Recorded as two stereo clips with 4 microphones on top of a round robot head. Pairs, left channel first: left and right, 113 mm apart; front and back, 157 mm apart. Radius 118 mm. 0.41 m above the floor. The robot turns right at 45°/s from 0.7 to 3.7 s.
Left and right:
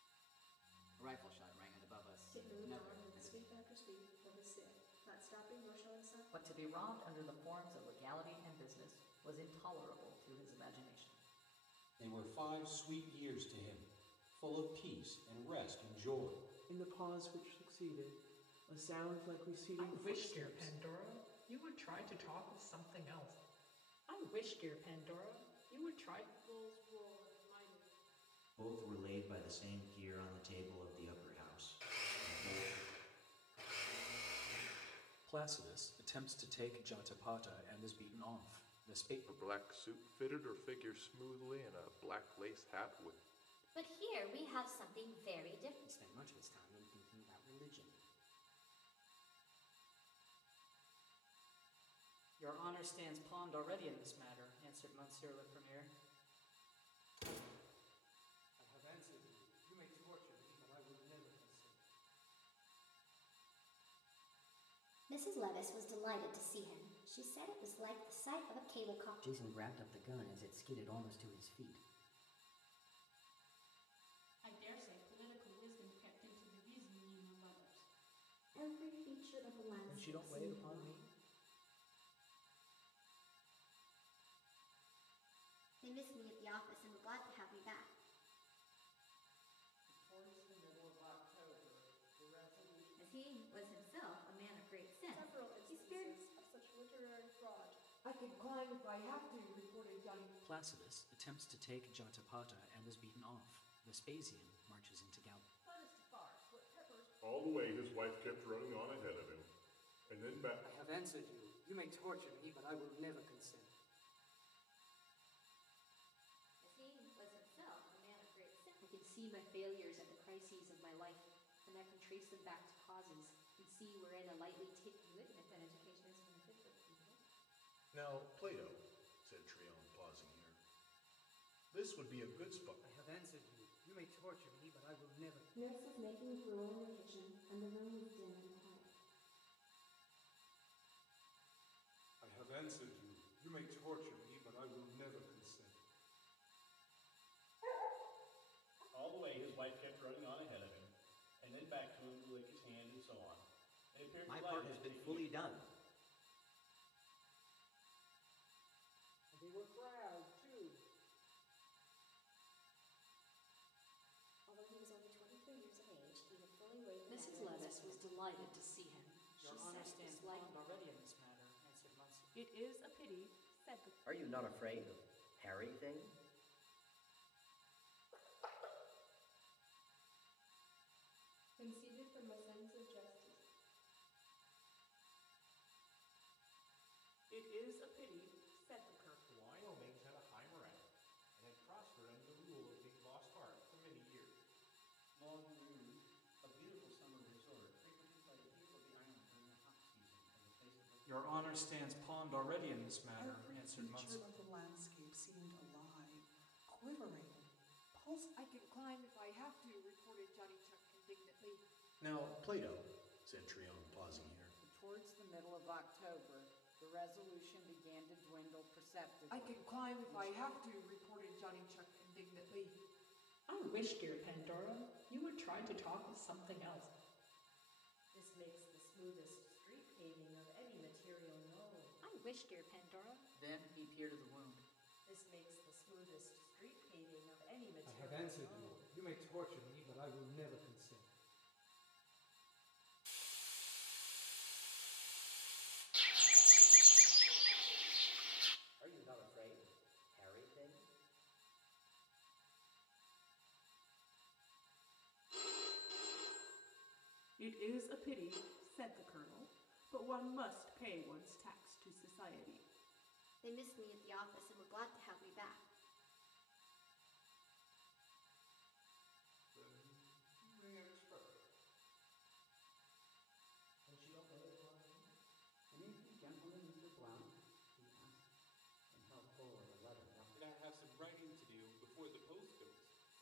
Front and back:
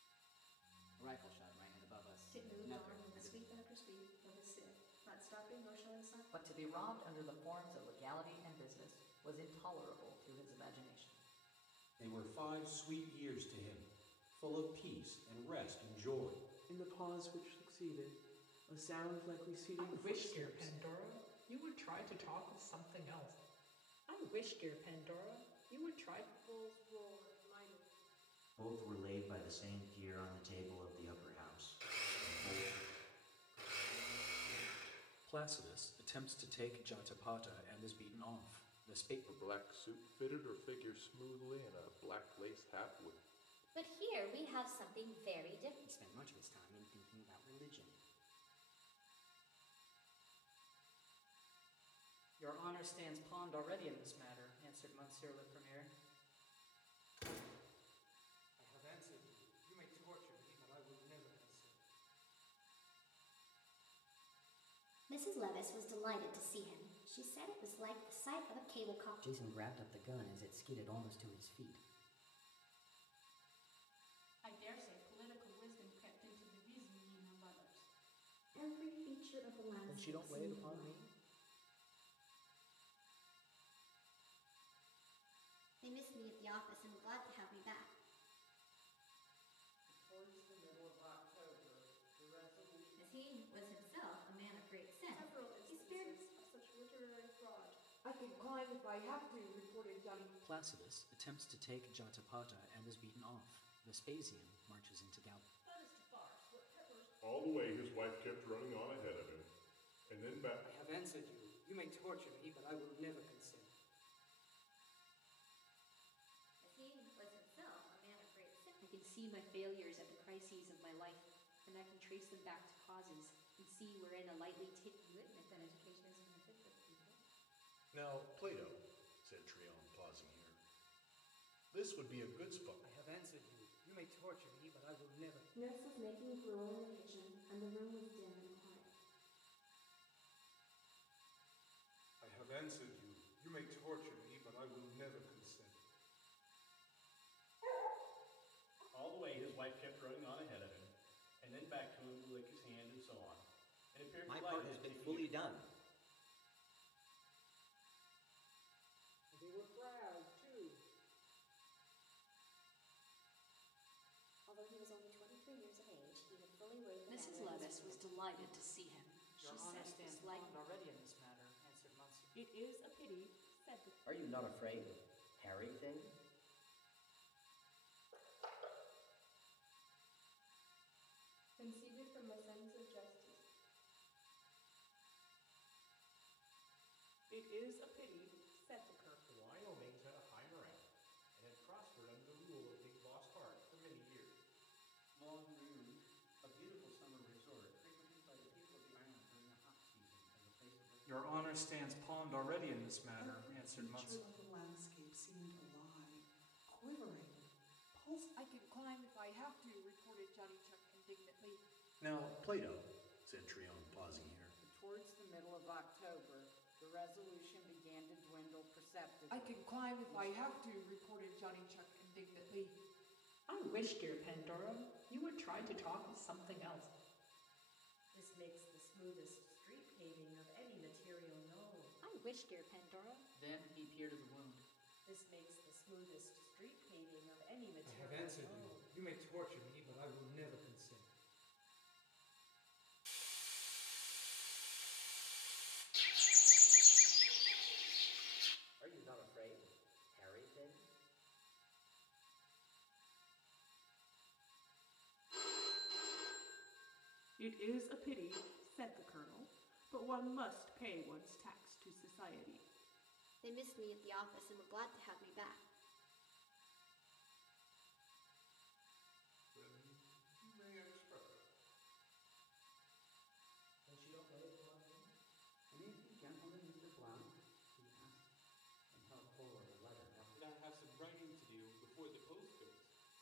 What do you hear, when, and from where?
1.0 s a man speaking: 5° right, 1.2 m; by 3.3 s 100° left, 1.2 m
2.3 s a woman speaking: 150° left, 5 m; by 6.2 s 145° right, 5 m
6.3 s a man speaking: 120° right, 1.9 m
12.0 s a man speaking: 110° right, 2.5 m
16.7 s a woman speaking: 90° right, 1.1 m
19.8 s a woman speaking: 170° right, 3 m
24.1 s a woman speaking: straight behind, 2 m
26.3 s a woman speaking: 115° right, 5 m
28.6 s a man speaking: 100° right, 4.5 m
31.8 s a blender: 175° right, 4 m
35.3 s a man speaking: 65° right, 1.2 m
39.3 s a man speaking: 10° right, 0.8 m
43.8 s a woman speaking: straight behind, 1.9 m
45.8 s a man speaking: 140° right, 1.1 m
52.4 s a man speaking: 95° right, 1.9 m
57.2 s an explosion: 80° right, 3 m
58.6 s a man speaking: 135° right, 3.5 m
65.1 s a woman speaking: 120° right, 3.5 m
69.2 s a man speaking: 160° left, 1.6 m
74.4 s a woman speaking: 95° right, 4 m
78.5 s a woman speaking: 155° right, 2.5 m
79.9 s a man speaking: 135° left, 0.9 m
85.8 s a woman speaking: 165° left, 2.5 m
89.9 s a woman speaking: 135° right, 4 m
93.0 s a woman speaking: 165° left, 3.5 m
95.1 s a woman speaking: 70° right, 1.8 m
98.0 s a woman speaking: 125° right, 2.5 m
100.4 s a man speaking: 175° right, 0.8 m
105.7 s a woman speaking: 155° left, 4 m
107.2 s a man speaking: 45° right, 1.5 m
110.6 s a man speaking: 45° right, 1.2 m
116.6 s a woman speaking: 145° right, 5.5 m
118.8 s a woman speaking: 150° right, 1.1 m
125.0 s a woman speaking: 170° right, 3 m
127.9 s a man speaking: 165° right, 1.6 m
132.8 s a man speaking: 160° left, 1.3 m
135.6 s a woman speaking: 135° right, 3 m
142.2 s a man speaking: 125° right, 2.5 m
147.6 s a dog barking: straight behind, 3.5 m
148.9 s a man speaking: 85° right, 2.5 m
154.3 s a man speaking: 155° left, 1.1 m
159.3 s a woman speaking: 145° left, 2 m
164.5 s a woman speaking: 120° right, 1.9 m
167.1 s a woman speaking: 145° right, 2 m
169.4 s a man speaking: 85° right, 2.0 m
172.3 s a woman speaking: 10° left, 1.1 m
174.1 s a man speaking: 20° right, 1.4 m
178.1 s crushing: 155° left, 4.5 m
181.6 s a woman speaking: 100° right, 4.5 m
187.3 s a woman speaking: straight behind, 2 m
189.3 s a man speaking: 170° right, 3.5 m
195.1 s a man speaking: 105° right, 4.5 m
201.1 s a man speaking: 115° right, 1.6 m
203.2 s a woman speaking: 55° right, 1.7 m
208.4 s a woman speaking: 145° left, 1.3 m
212.0 s a man speaking: 115° right, 1.4 m
214.6 s a woman speaking: 65° right, 1.3 m
219.3 s a woman speaking: 170° left, 2.5 m
223.5 s a woman speaking: 110° right, 2.5 m
228.1 s a woman speaking: 155° right, 4.5 m
232.0 s a woman speaking: 170° left, 0.9 m
233.3 s a man speaking: 45° right, 1.7 m
235.1 s a woman speaking: 175° left, 2.5 m
237.8 s a man speaking: 155° left, 3.5 m
243.1 s frying: 130° right, 3.5 m
245.9 s a bird: 10° right, 0.6 m
248.8 s a man speaking: 120° right, 2 m
255.3 s a phone ringing: 95° right, 4 m
257.4 s a woman speaking: 70° left, 1.2 m
263.4 s a woman speaking: 150° left, 0.9 m
269.5 s a man speaking: 150° right, 6 m
273.9 s a man speaking: 165° right, 5 m
275.7 s a man speaking: 130° right, 2.5 m
280.3 s a man speaking: 60° right, 1.5 m